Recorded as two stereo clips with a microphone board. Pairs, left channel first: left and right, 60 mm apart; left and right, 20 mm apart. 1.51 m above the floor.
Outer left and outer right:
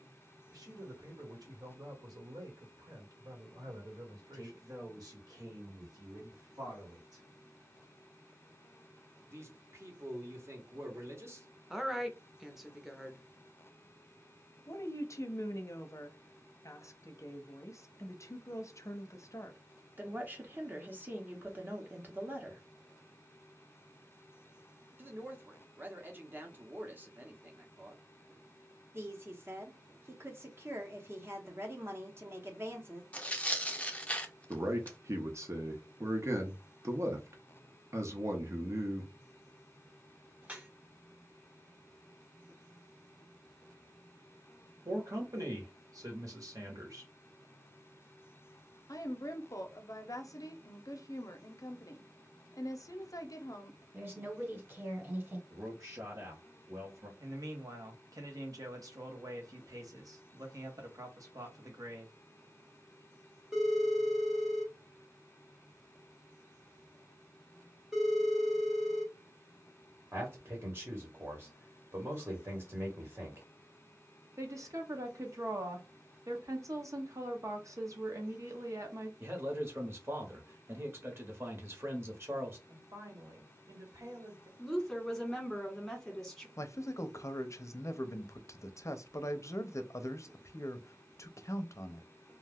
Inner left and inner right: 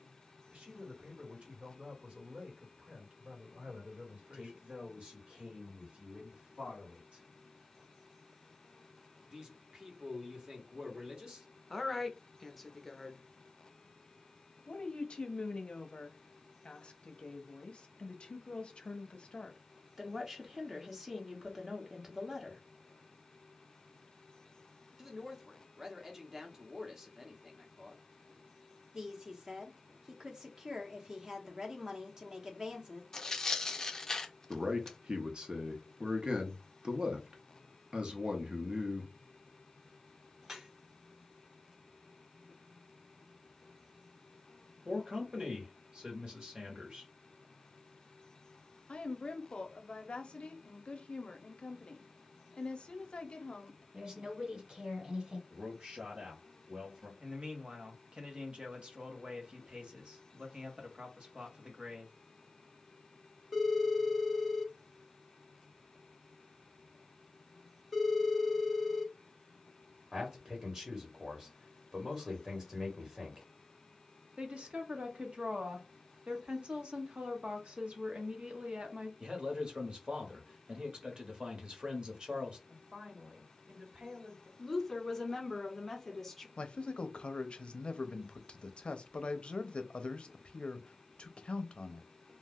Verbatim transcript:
The sheet of the paper which he held up was a lake of print, not an island of illustration. Take those who came with you and follow it. These people you think were religious? All right, answered the guard. What are you two mooning over? Asked a gay voice, and the two girls turned with a start. Then what should hinder his seeing you put the note into the letter? To the northward, rather edging down toward us, if anything, I thought. These, he said, he could secure if he had the ready money to make advances. The right, he would say, or again, the left, as one who knew. For company, said Missus Sanders. I am brimful of vivacity and good humor in company, and as soon as I get home... There's nobody to care anything. The rope shot out, well from... In the meanwhile, Kennedy and Joe had strolled away a few paces, looking up at a proper spot for the grave. I have to pick and choose, of course, but mostly things to make me think. They discovered I could draw. Their pencils and color boxes were immediately at my... He had letters from his father, and he expected to find his friends of Charleston. And finally, in the pale of... Luther was a member of the Methodist Church. My physical courage has never been put to the test, but I observe that others appear to count on it.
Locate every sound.
0.5 s a man speaking: 80° right, 1.5 m
4.3 s a man speaking: 75° right (ahead or behind), 1.5 m
9.3 s a man speaking: 45° right (ahead or behind), 1.1 m
11.7 s a woman speaking: centre (ahead or behind), 0.7 m
14.7 s a woman speaking: 55° left (ahead or behind), 0.6 m
20.0 s a woman speaking: 30° right (ahead or behind), 0.8 m
25.0 s a man speaking: 30° right (ahead or behind), 0.8 m
28.9 s a woman speaking: 40° right (ahead or behind), 0.9 m
33.1 s tearing paper: 20° left (ahead or behind), 0.5 m
34.5 s a man speaking: 50° right (ahead or behind), 0.7 m
40.4 s dripping: 25° right (ahead or behind), 0.8 m
44.9 s a man speaking: 60° right (ahead or behind), 1.2 m
48.9 s a woman speaking: 65° left (ahead or behind), 0.6 m
53.9 s a woman speaking: 40° right (ahead or behind), 1.4 m
55.5 s a man speaking: 65° right (ahead or behind), 1.0 m
57.2 s a man speaking: 65° right (ahead or behind), 1.0 m
63.5 s a phone ringing: 10° right (ahead or behind), 0.8 m
70.1 s a man speaking: 40° right (ahead or behind), 1.2 m
74.4 s a woman speaking: 60° right (ahead or behind), 0.7 m
79.2 s a man speaking: 40° right (ahead or behind), 1.1 m
82.7 s a woman speaking: 80° right, 1.5 m
84.6 s a woman speaking: 5° left (ahead or behind), 1.1 m
86.6 s a man speaking: 55° left (ahead or behind), 0.5 m